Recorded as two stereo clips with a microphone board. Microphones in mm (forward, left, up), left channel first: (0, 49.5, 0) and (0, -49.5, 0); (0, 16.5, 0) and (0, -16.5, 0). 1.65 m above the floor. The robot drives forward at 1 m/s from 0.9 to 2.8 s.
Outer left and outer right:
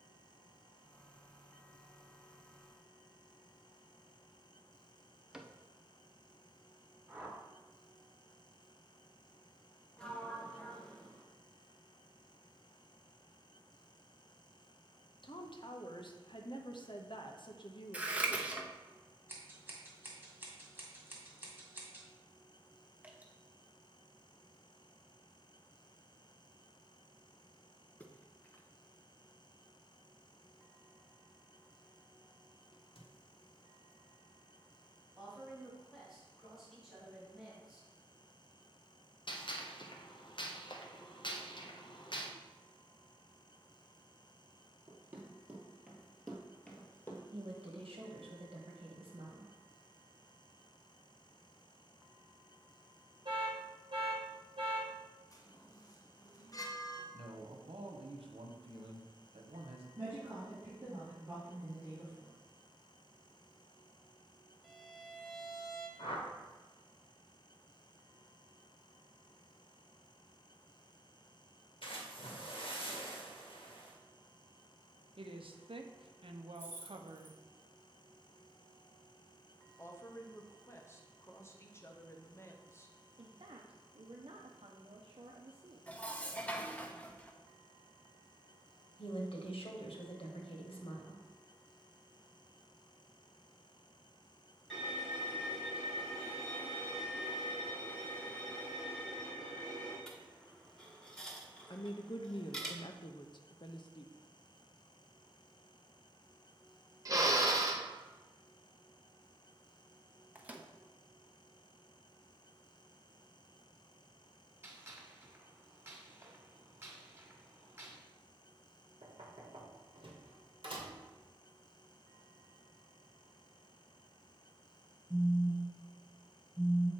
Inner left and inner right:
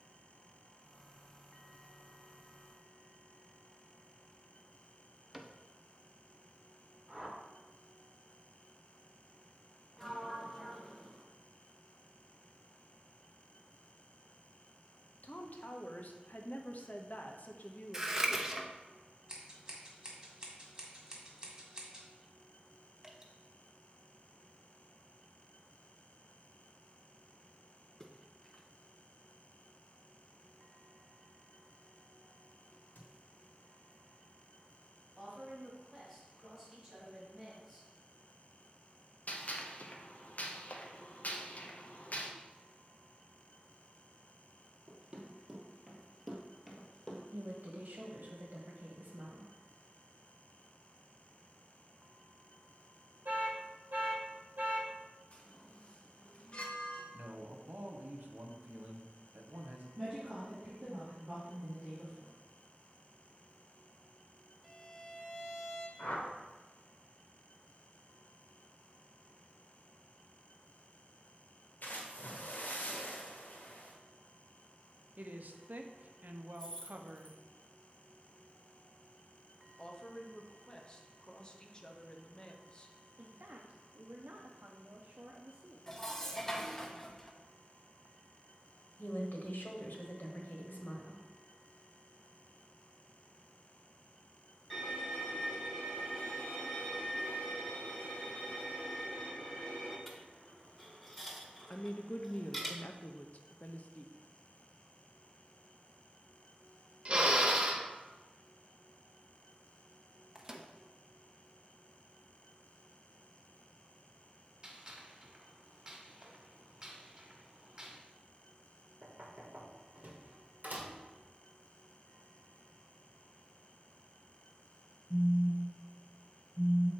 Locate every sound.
5.3 s a cupboard door: 5° right (ahead or behind), 0.7 m
7.1 s a whoosh: 20° right (ahead or behind), 1.4 m
10.0 s a sliding door: 10° left (ahead or behind), 0.9 m
15.2 s a woman speaking: 60° left (ahead or behind), 0.9 m
17.9 s scissors: 15° right (ahead or behind), 0.9 m
19.3 s scissors: 25° right (ahead or behind), 1.9 m
23.0 s dripping: 20° right (ahead or behind), 1.1 m
28.0 s a splash: 20° left (ahead or behind), 0.7 m
32.7 s a crack: 75° left (ahead or behind), 1.6 m
35.1 s a woman speaking: centre (ahead or behind), 3 m
39.3 s a gunshot: 60° left (ahead or behind), 0.9 m
44.9 s running footsteps: 25° right (ahead or behind), 1.9 m; by 47.2 s 20° left (ahead or behind), 1.8 m
47.3 s a woman speaking: 75° right (ahead or behind), 1.4 m
53.2 s an alarm: 55° right (ahead or behind), 1.7 m
55.3 s a chime: 40° left (ahead or behind), 1.0 m
57.1 s a man speaking: 85° right, 1.3 m
60.0 s a woman speaking: 25° right (ahead or behind), 2.5 m
64.6 s a violin: centre (ahead or behind), 0.9 m
66.0 s a whoosh: 75° left (ahead or behind), 1.4 m
71.8 s a splash: 65° left (ahead or behind), 1.7 m
75.2 s a woman speaking: 70° right (ahead or behind), 0.7 m
76.5 s keys jangling: 20° left (ahead or behind), 0.9 m
79.8 s a woman speaking: 30° left (ahead or behind), 0.9 m
83.2 s a woman speaking: 75° right (ahead or behind), 0.8 m
85.9 s dishes clattering: 15° left (ahead or behind), 0.7 m
89.0 s a woman speaking: 85° left, 1.5 m
94.7 s a violin: 5° left (ahead or behind), 3.5 m
100.1 s a dropped coin: 5° left (ahead or behind), 1.4 m
101.7 s a woman speaking: 55° left (ahead or behind), 0.5 m
107.0 s a drill: 35° right (ahead or behind), 1.0 m
110.3 s a microwave: 15° right (ahead or behind), 0.8 m
114.6 s a gunshot: 25° right (ahead or behind), 1.6 m
119.0 s knocking: 60° right (ahead or behind), 1.5 m
125.1 s a phone buzzing: 30° left (ahead or behind), 1.0 m